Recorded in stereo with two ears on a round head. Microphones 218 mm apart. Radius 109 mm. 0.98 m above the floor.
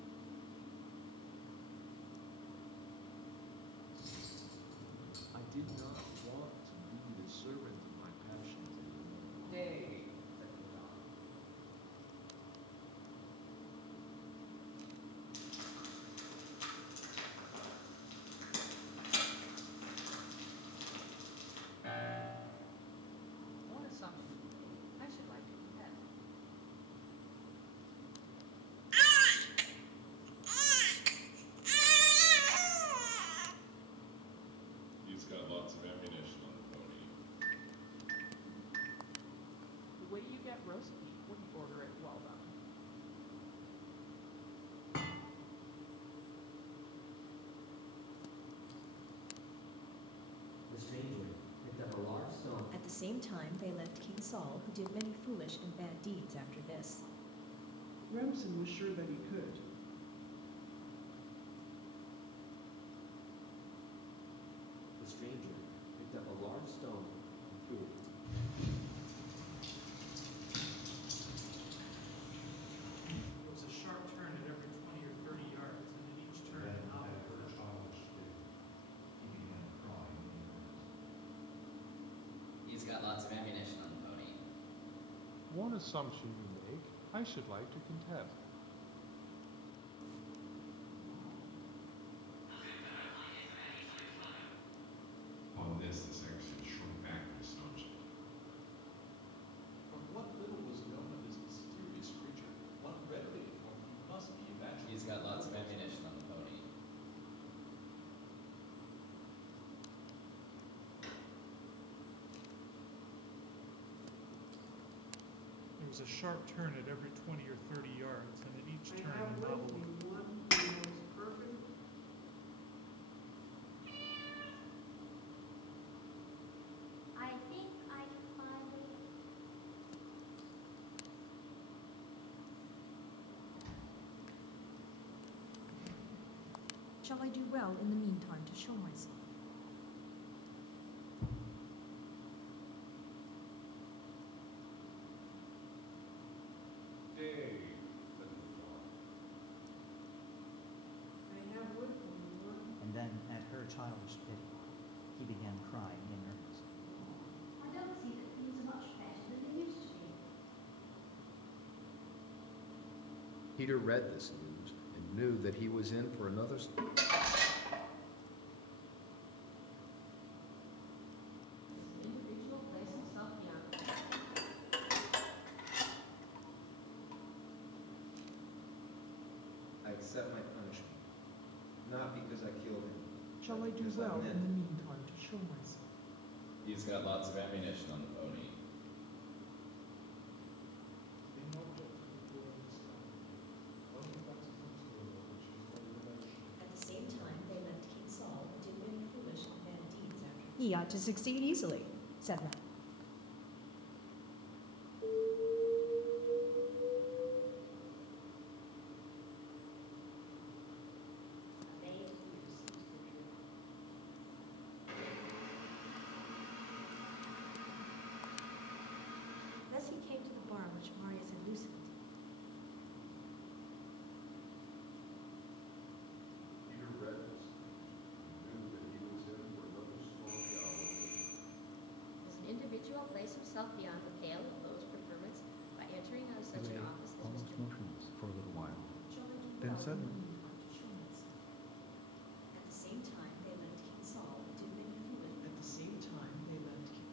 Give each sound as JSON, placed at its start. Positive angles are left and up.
{"t": 3.9, "sound": "cutlery clinking", "side_deg": 50, "distance_m": 3.5}
{"t": 5.3, "sound": "a man speaking", "side_deg": -50, "distance_m": 0.9}
{"t": 9.5, "sound": "a man speaking", "side_deg": -10, "distance_m": 1.4}
{"t": 15.3, "sound": "frying", "side_deg": 65, "distance_m": 4.0}
{"t": 21.8, "sound": "a piano", "side_deg": 55, "distance_m": 4.5}
{"t": 23.7, "sound": "a man speaking", "side_deg": 15, "distance_m": 1.3}
{"t": 28.9, "sound": "a baby crying", "side_deg": -55, "distance_m": 0.6}
{"t": 35.0, "sound": "a man speaking", "side_deg": -30, "distance_m": 2.5}
{"t": 37.4, "sound": "a microwave", "side_deg": -80, "distance_m": 0.6}
{"t": 40.0, "sound": "a woman speaking", "side_deg": 15, "distance_m": 0.7}
{"t": 44.9, "sound": "a thud", "side_deg": 45, "distance_m": 1.2}
{"t": 50.7, "sound": "a man speaking", "side_deg": 75, "distance_m": 2.5}
{"t": 52.7, "sound": "a woman speaking", "side_deg": 0, "distance_m": 1.2}
{"t": 58.1, "sound": "a woman speaking", "side_deg": -45, "distance_m": 1.1}
{"t": 65.0, "sound": "a man speaking", "side_deg": 30, "distance_m": 2.5}
{"t": 68.2, "sound": "running footsteps", "side_deg": 60, "distance_m": 4.5}
{"t": 73.4, "sound": "a man speaking", "side_deg": 65, "distance_m": 3.5}
{"t": 76.4, "sound": "a man speaking", "side_deg": 30, "distance_m": 3.5}
{"t": 82.7, "sound": "a man speaking", "side_deg": 50, "distance_m": 3.5}
{"t": 85.5, "sound": "a man speaking", "side_deg": -20, "distance_m": 0.5}
{"t": 92.5, "sound": "whispering", "side_deg": 60, "distance_m": 5.5}
{"t": 95.5, "sound": "a man speaking", "side_deg": 80, "distance_m": 5.0}
{"t": 99.9, "sound": "a man speaking", "side_deg": 55, "distance_m": 5.0}
{"t": 104.8, "sound": "a man speaking", "side_deg": 20, "distance_m": 3.0}
{"t": 111.0, "sound": "a drawer", "side_deg": 50, "distance_m": 5.0}
{"t": 115.8, "sound": "a man speaking", "side_deg": -35, "distance_m": 0.6}
{"t": 118.9, "sound": "a woman speaking", "side_deg": 75, "distance_m": 5.5}
{"t": 120.5, "sound": "breaking glass", "side_deg": 50, "distance_m": 1.8}
{"t": 123.8, "sound": "a cat meowing", "side_deg": -25, "distance_m": 3.0}
{"t": 127.2, "sound": "a woman speaking", "side_deg": 65, "distance_m": 1.9}
{"t": 133.6, "sound": "a squeak", "side_deg": -35, "distance_m": 2.0}
{"t": 137.0, "sound": "a woman speaking", "side_deg": 65, "distance_m": 0.7}
{"t": 141.2, "sound": "a thud", "side_deg": 35, "distance_m": 1.5}
{"t": 147.2, "sound": "a man speaking", "side_deg": -35, "distance_m": 1.0}
{"t": 151.3, "sound": "a woman speaking", "side_deg": 20, "distance_m": 3.0}
{"t": 152.8, "sound": "a man speaking", "side_deg": 15, "distance_m": 0.8}
{"t": 157.6, "sound": "a woman speaking", "side_deg": 80, "distance_m": 5.0}
{"t": 163.6, "sound": "a man speaking", "side_deg": 45, "distance_m": 0.6}
{"t": 166.8, "sound": "crumpling", "side_deg": -20, "distance_m": 2.5}
{"t": 171.8, "sound": "a woman speaking", "side_deg": 65, "distance_m": 1.5}
{"t": 173.7, "sound": "dishes clattering", "side_deg": 35, "distance_m": 1.0}
{"t": 179.8, "sound": "a man speaking", "side_deg": 45, "distance_m": 3.0}
{"t": 183.4, "sound": "a woman speaking", "side_deg": -10, "distance_m": 1.1}
{"t": 186.6, "sound": "a man speaking", "side_deg": 30, "distance_m": 1.4}
{"t": 191.3, "sound": "a man speaking", "side_deg": 20, "distance_m": 2.0}
{"t": 196.6, "sound": "a woman speaking", "side_deg": 35, "distance_m": 4.0}
{"t": 200.6, "sound": "a woman speaking", "side_deg": 20, "distance_m": 0.5}
{"t": 205.0, "sound": "an alarm", "side_deg": 30, "distance_m": 2.0}
{"t": 211.7, "sound": "a woman speaking", "side_deg": 40, "distance_m": 4.0}
{"t": 214.9, "sound": "a blender", "side_deg": 35, "distance_m": 2.5}
{"t": 219.7, "sound": "a woman speaking", "side_deg": -65, "distance_m": 1.0}
{"t": 226.7, "sound": "a man speaking", "side_deg": 10, "distance_m": 3.0}
{"t": 230.3, "sound": "a doorbell", "side_deg": 5, "distance_m": 0.9}
{"t": 232.2, "sound": "a woman speaking", "side_deg": 40, "distance_m": 1.3}
{"t": 236.5, "sound": "a man speaking", "side_deg": 5, "distance_m": 0.5}
{"t": 239.1, "sound": "a woman speaking", "side_deg": 45, "distance_m": 3.5}
{"t": 242.5, "sound": "a woman speaking", "side_deg": 75, "distance_m": 2.0}
{"t": 245.4, "sound": "a woman speaking", "side_deg": 55, "distance_m": 1.4}